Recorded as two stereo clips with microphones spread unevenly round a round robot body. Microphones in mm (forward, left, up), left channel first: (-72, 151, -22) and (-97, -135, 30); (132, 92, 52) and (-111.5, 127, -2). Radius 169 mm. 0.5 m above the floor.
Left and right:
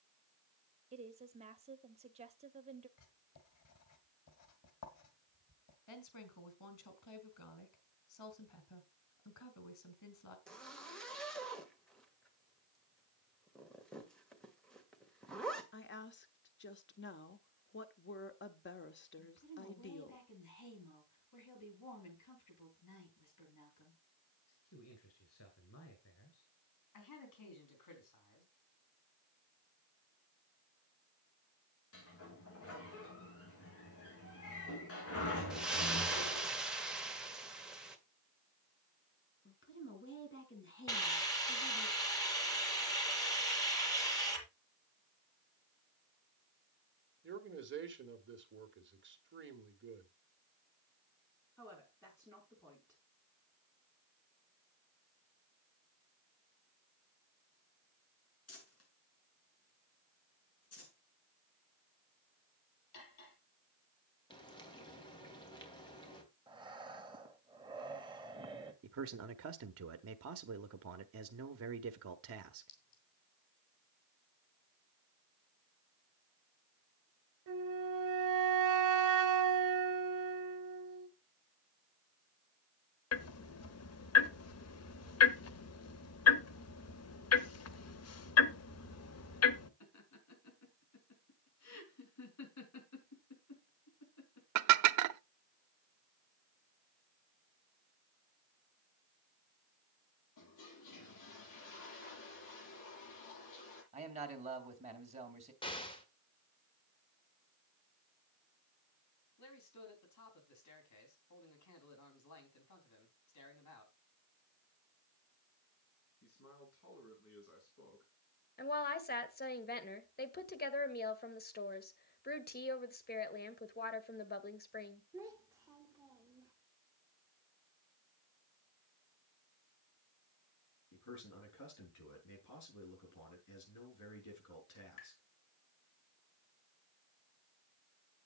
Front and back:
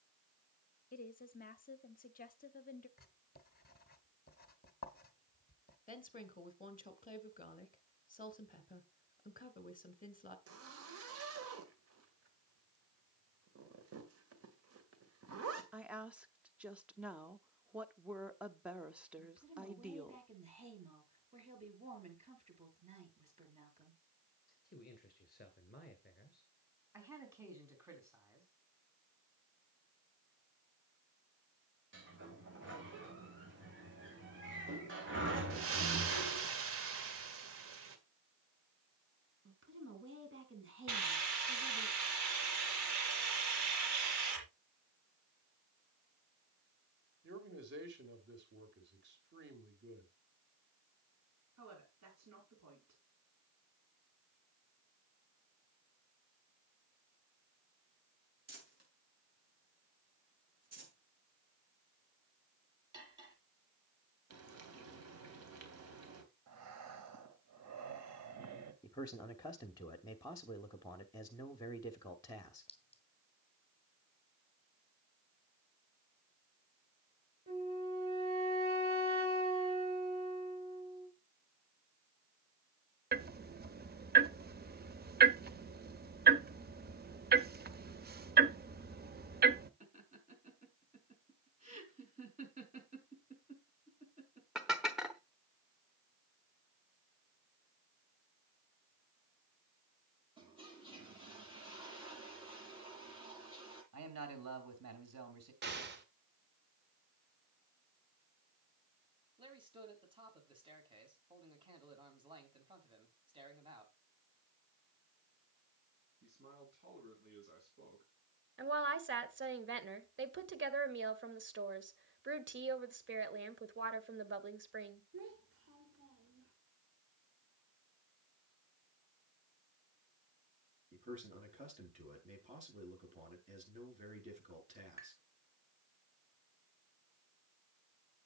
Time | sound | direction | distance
0.9 | a woman speaking | 35° right | 0.8 m
3.0 | writing | 50° left | 1.5 m
5.9 | a woman speaking | 55° left | 2.5 m
10.5 | a zipper | 170° left | 2 m
15.7 | a woman speaking | 100° left | 0.9 m
19.2 | a woman speaking | 110° left | 10 m
24.5 | a man speaking | 50° left | 2.5 m
26.9 | a man speaking | 95° left | 4 m
31.9 | a sliding door | 130° left | 6 m
35.5 | a splash | 170° left | 2 m
39.5 | a woman speaking | 135° left | 5.5 m
40.9 | a hiss | 165° left | 7 m
47.2 | a man speaking | 150° right | 2.5 m
51.6 | a woman speaking | 165° left | 5.5 m
58.5 | crumpling | 120° left | 7 m
62.9 | cutlery clinking | 95° left | 8 m
64.3 | frying | 155° left | 3 m
66.5 | breathing | 175° right | 1.7 m
68.8 | a man speaking | 95° right | 0.8 m
72.7 | a clink | 60° left | 2.5 m
77.5 | a flute | 120° right | 2 m
83.1 | ticking | 120° left | 1.0 m
89.8 | laughter | 110° left | 5 m
94.5 | dishes clattering | 115° right | 0.6 m
100.4 | a toilet flushing | 100° left | 8.5 m
103.9 | a man speaking | 165° right | 3 m
105.6 | an explosion | 150° left | 2.0 m
109.4 | a man speaking | 105° left | 5 m
116.2 | a man speaking | 125° left | 5.5 m
118.6 | a woman speaking | 140° left | 1.7 m
125.1 | a child speaking | straight behind | 1.5 m
130.9 | a man speaking | 110° left | 7 m
135.0 | tapping | 95° left | 2.5 m